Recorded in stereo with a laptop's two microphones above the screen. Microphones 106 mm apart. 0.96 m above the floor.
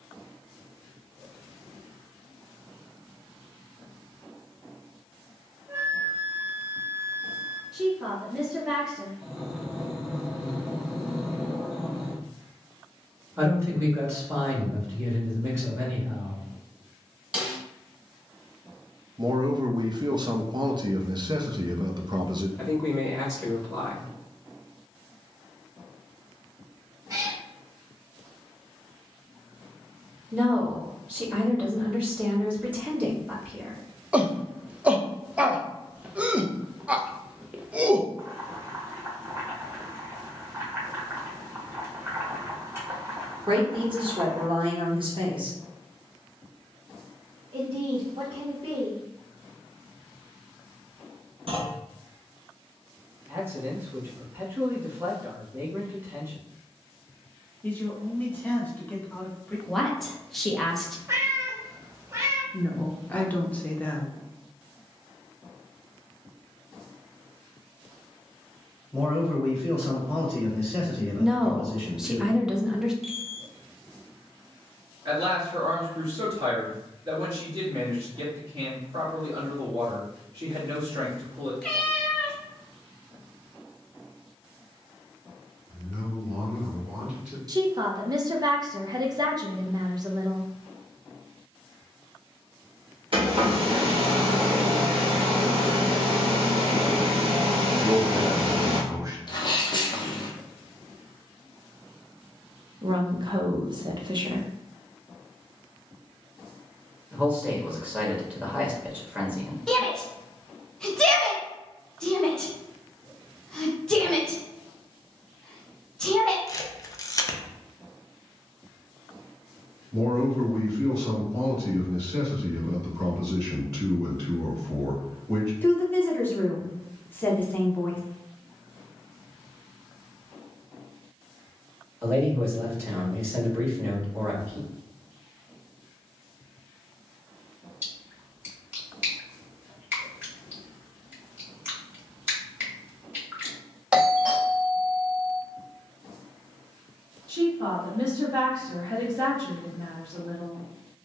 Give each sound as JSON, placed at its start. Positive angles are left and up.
{"t": 5.7, "sound": "a flute", "side_deg": -20, "distance_m": 0.7}
{"t": 7.7, "sound": "a woman speaking", "side_deg": -5, "distance_m": 0.9}
{"t": 9.2, "sound": "breathing", "side_deg": -5, "distance_m": 0.7}
{"t": 13.4, "sound": "a man speaking", "side_deg": -30, "distance_m": 1.9}
{"t": 17.3, "sound": "a snare drum", "side_deg": -10, "distance_m": 1.6}
{"t": 19.2, "sound": "a man speaking", "side_deg": -45, "distance_m": 0.6}
{"t": 22.6, "sound": "a man speaking", "side_deg": 0, "distance_m": 1.2}
{"t": 27.1, "sound": "a cat meowing", "side_deg": -30, "distance_m": 0.8}
{"t": 30.3, "sound": "a woman speaking", "side_deg": -15, "distance_m": 1.7}
{"t": 34.1, "sound": "a shout", "side_deg": -15, "distance_m": 0.5}
{"t": 38.2, "sound": "boiling", "side_deg": -30, "distance_m": 1.4}
{"t": 43.5, "sound": "a woman speaking", "side_deg": -55, "distance_m": 1.2}
{"t": 47.5, "sound": "a woman speaking", "side_deg": -65, "distance_m": 1.0}
{"t": 51.5, "sound": "a clunk", "side_deg": -60, "distance_m": 1.8}
{"t": 53.3, "sound": "a man speaking", "side_deg": -25, "distance_m": 1.1}
{"t": 57.6, "sound": "a man speaking", "side_deg": 20, "distance_m": 0.7}
{"t": 59.7, "sound": "a woman speaking", "side_deg": 0, "distance_m": 0.6}
{"t": 61.1, "sound": "a cat meowing", "side_deg": -25, "distance_m": 0.6}
{"t": 62.5, "sound": "a woman speaking", "side_deg": 15, "distance_m": 0.8}
{"t": 68.9, "sound": "a man speaking", "side_deg": -5, "distance_m": 1.1}
{"t": 71.2, "sound": "a woman speaking", "side_deg": -5, "distance_m": 0.6}
{"t": 73.0, "sound": "a chime", "side_deg": 0, "distance_m": 0.5}
{"t": 75.0, "sound": "a man speaking", "side_deg": -50, "distance_m": 1.5}
{"t": 81.6, "sound": "a cat meowing", "side_deg": 5, "distance_m": 1.0}
{"t": 85.7, "sound": "a man speaking", "side_deg": -20, "distance_m": 2.0}
{"t": 87.5, "sound": "a woman speaking", "side_deg": -40, "distance_m": 0.6}
{"t": 93.1, "sound": "a hair dryer", "side_deg": -60, "distance_m": 0.9}
{"t": 97.8, "sound": "a man speaking", "side_deg": -35, "distance_m": 0.6}
{"t": 99.3, "sound": "a sneeze", "side_deg": 45, "distance_m": 0.8}
{"t": 102.8, "sound": "a woman speaking", "side_deg": -45, "distance_m": 0.7}
{"t": 107.1, "sound": "a man speaking", "side_deg": -15, "distance_m": 1.3}
{"t": 109.7, "sound": "a shout", "side_deg": 5, "distance_m": 0.8}
{"t": 116.5, "sound": "a camera shutter", "side_deg": 30, "distance_m": 0.5}
{"t": 119.9, "sound": "a man speaking", "side_deg": -40, "distance_m": 2.0}
{"t": 125.6, "sound": "a woman speaking", "side_deg": 15, "distance_m": 0.8}
{"t": 132.0, "sound": "a man speaking", "side_deg": -25, "distance_m": 1.8}
{"t": 137.8, "sound": "a splash", "side_deg": -20, "distance_m": 1.8}
{"t": 143.9, "sound": "a doorbell", "side_deg": -10, "distance_m": 0.7}
{"t": 147.3, "sound": "a woman speaking", "side_deg": -45, "distance_m": 1.5}